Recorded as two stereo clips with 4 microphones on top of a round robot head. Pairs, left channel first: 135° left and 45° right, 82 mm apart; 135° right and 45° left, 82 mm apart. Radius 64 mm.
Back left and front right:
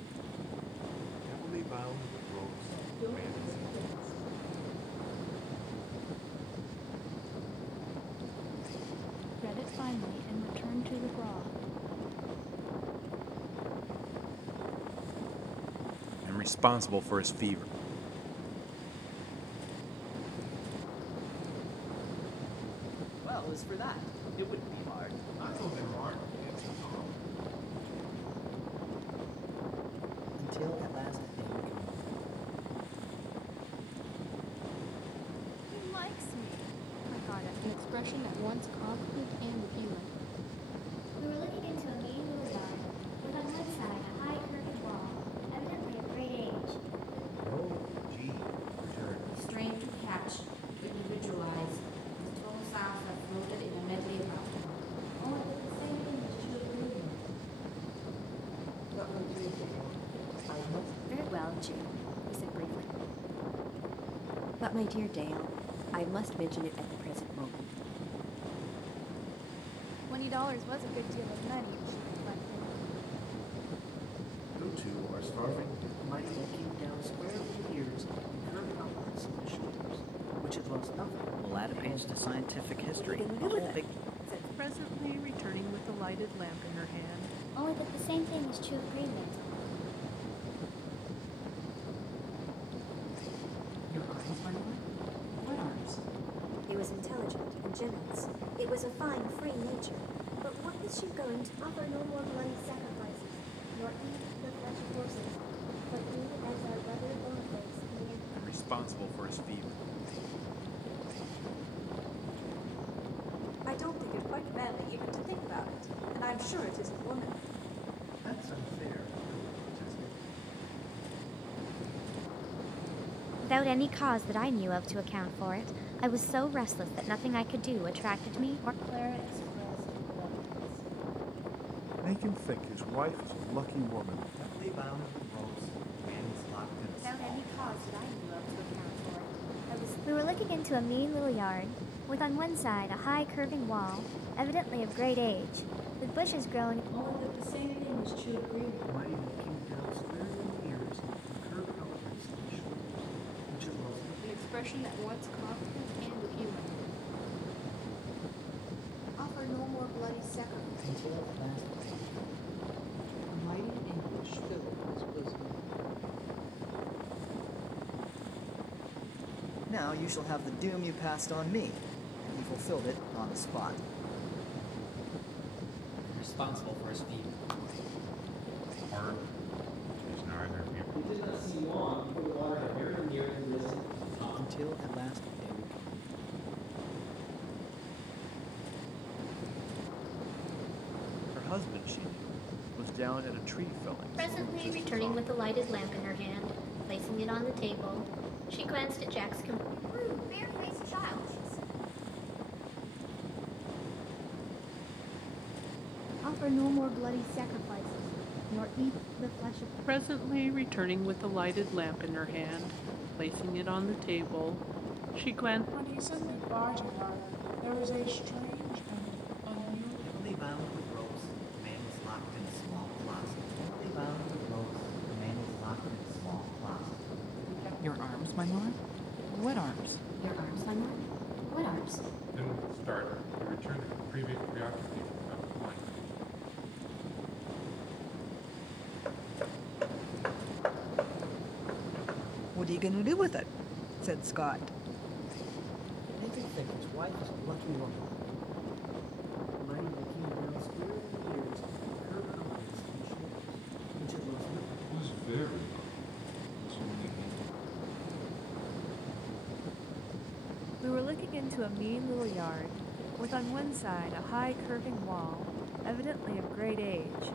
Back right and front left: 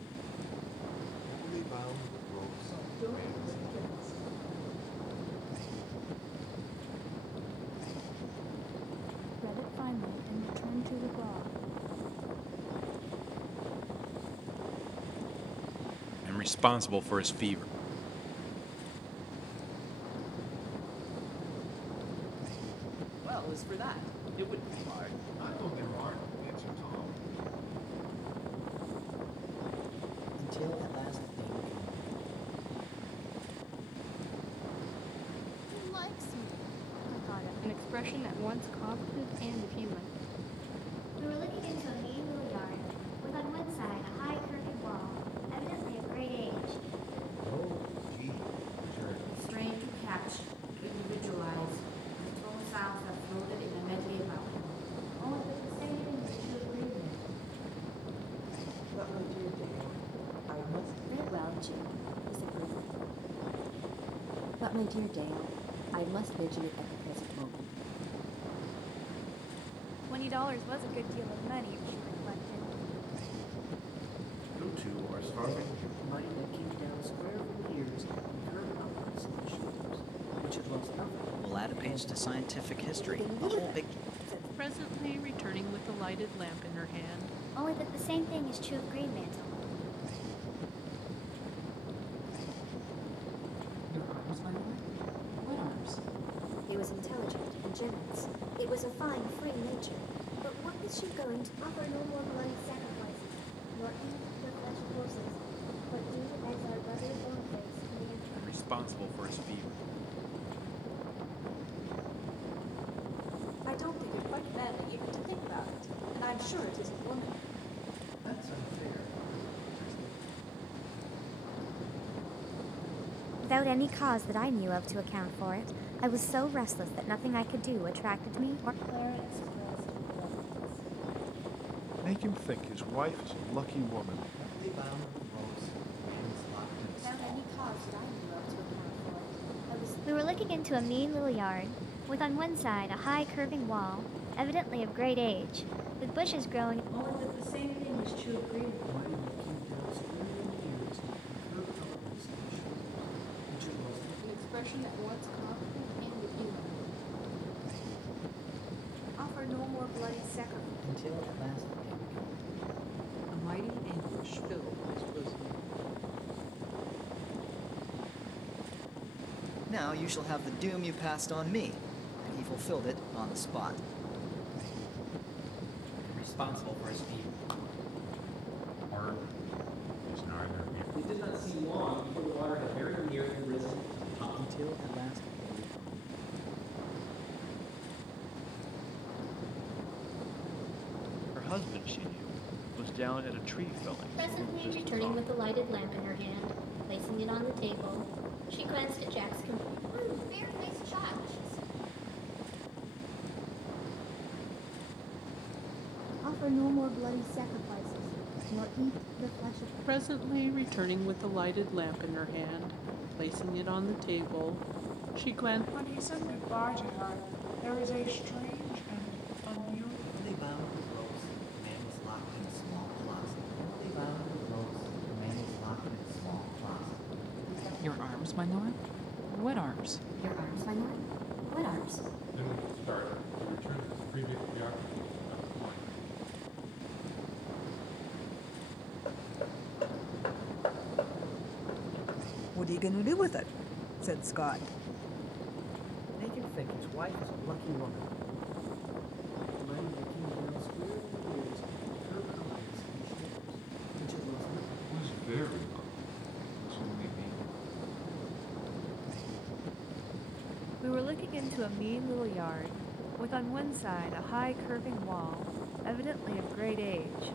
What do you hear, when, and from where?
1.3 s a man speaking: 110° right, 2.5 m; by 3.7 s 105° right, 4 m
2.7 s a woman speaking: 130° left, 3 m
9.4 s a woman speaking: 70° left, 0.8 m
16.2 s a man speaking: 40° right, 0.6 m
23.2 s a man speaking: 90° left, 1.8 m
25.4 s a man speaking: 170° right, 7.5 m
30.4 s a man speaking: 105° right, 5 m
35.7 s a woman speaking: 165° right, 0.8 m
37.6 s a woman speaking: 30° right, 1.1 m
41.2 s a woman speaking: 145° left, 8 m
47.3 s a man speaking: 165° right, 3 m
49.3 s a woman speaking: 110° left, 7 m
55.2 s a woman speaking: 105° left, 6.5 m
59.0 s a woman speaking: 95° left, 4 m
61.0 s a woman speaking: 45° left, 2 m
64.6 s a woman speaking: 45° left, 0.8 m
70.1 s a woman speaking: 10° right, 0.8 m
74.6 s a man speaking: 115° left, 6 m
76.0 s a man speaking: 140° right, 6.5 m
81.4 s a man speaking: 55° right, 1.0 m
82.9 s a woman speaking: 70° left, 2 m
84.6 s a woman speaking: 35° right, 0.6 m
87.5 s a woman speaking: 140° left, 1.7 m
93.9 s a woman speaking: 75° left, 5.5 m
96.7 s a woman speaking: 95° right, 3 m
101.6 s a woman speaking: 100° right, 3 m
108.3 s a man speaking: 90° left, 1.4 m
113.7 s a woman speaking: 170° right, 2.5 m
118.2 s a man speaking: 170° right, 9.5 m
123.4 s a woman speaking: 25° left, 0.5 m
128.8 s a woman speaking: 120° right, 5.5 m
132.0 s a man speaking: 30° right, 1.0 m
134.4 s a man speaking: 75° left, 4.5 m
137.0 s a woman speaking: 15° left, 2.5 m
140.1 s a woman speaking: 110° left, 0.7 m
146.9 s a woman speaking: 145° left, 9.5 m
148.9 s a man speaking: 65° left, 9 m
154.2 s a woman speaking: 50° left, 2 m
159.2 s a woman speaking: 105° left, 2.5 m
160.8 s a man speaking: 120° left, 4 m
163.3 s a woman speaking: 135° left, 2.5 m
169.7 s a man speaking: 135° left, 1.1 m
176.0 s a man speaking: 155° left, 5.5 m
177.5 s a clap: 145° right, 2.0 m
178.9 s a man speaking: 110° right, 5.5 m
180.9 s a man speaking: 135° left, 8.5 m
184.4 s a man speaking: 40° left, 1.0 m
191.3 s a man speaking: 75° right, 0.8 m
194.2 s a woman speaking: 50° left, 4 m
199.7 s a woman speaking: 80° left, 3.5 m
206.2 s a woman speaking: 30° left, 1.0 m
209.9 s a woman speaking: 25° left, 0.9 m
215.7 s a woman speaking: 75° right, 5.5 m
220.0 s a man speaking: 155° right, 7 m
223.6 s a man speaking: 165° right, 4.5 m
227.8 s a woman speaking: 110° left, 0.7 m
230.2 s a woman speaking: 105° left, 7 m
232.3 s a man speaking: 140° right, 4 m
239.1 s hammering: 140° right, 1.7 m
242.6 s a woman speaking: 115° right, 0.6 m
246.2 s a man speaking: 75° right, 3.5 m
249.6 s a man speaking: 175° right, 9 m
254.7 s a man speaking: 115° left, 5.5 m
260.8 s a woman speaking: 5° right, 0.7 m